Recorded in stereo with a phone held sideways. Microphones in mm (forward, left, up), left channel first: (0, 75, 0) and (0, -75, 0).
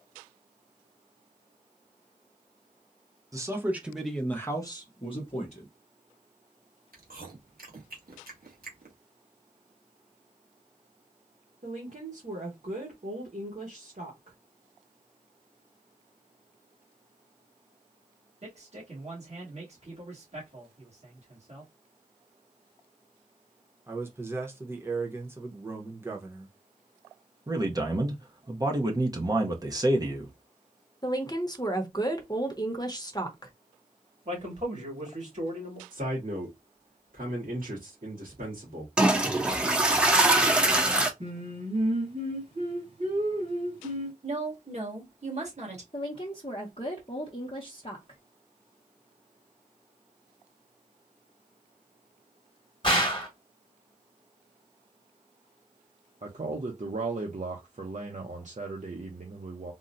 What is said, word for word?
The suffrage committee in the House was appointed. The Lincolns were of good Old English stock. Thick stick in one's hand makes people respectful, he was saying to himself. I was possessed of the arrogance of a Roman governor. Really, Diamond, a body would need to mind what they say to you. The Lincolns were of good Old English stock. My composure was restored in a moment. Side note, common interest indispensable. No, no, you must not attend. The Lincolns were of good Old English stock. I called at the Raleigh block for Lena on Saturday evening and we walked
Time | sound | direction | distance
3.3 | a man speaking | 20° right (ahead or behind) | 0.8 m
6.9 | chewing | 75° right (ahead or behind) | 1.1 m
11.6 | a woman speaking | 60° right (ahead or behind) | 1.1 m
18.4 | a man speaking | 50° right (ahead or behind) | 1.4 m
23.9 | a man speaking | 15° right (ahead or behind) | 0.9 m
27.5 | a man speaking | 25° right (ahead or behind) | 0.7 m
31.0 | a woman speaking | 25° left (ahead or behind) | 0.8 m
34.2 | a man speaking | 50° right (ahead or behind) | 2.5 m
35.9 | a man speaking | 70° right (ahead or behind) | 1.6 m
39.0 | a toilet flushing | 5° right (ahead or behind) | 0.6 m
41.2 | singing | 45° right (ahead or behind) | 2.5 m
44.2 | a woman speaking | 50° right (ahead or behind) | 1.6 m
45.9 | a woman speaking | 40° left (ahead or behind) | 0.7 m
52.8 | a gunshot | 30° left (ahead or behind) | 1.1 m
56.2 | a man speaking | 55° right (ahead or behind) | 0.6 m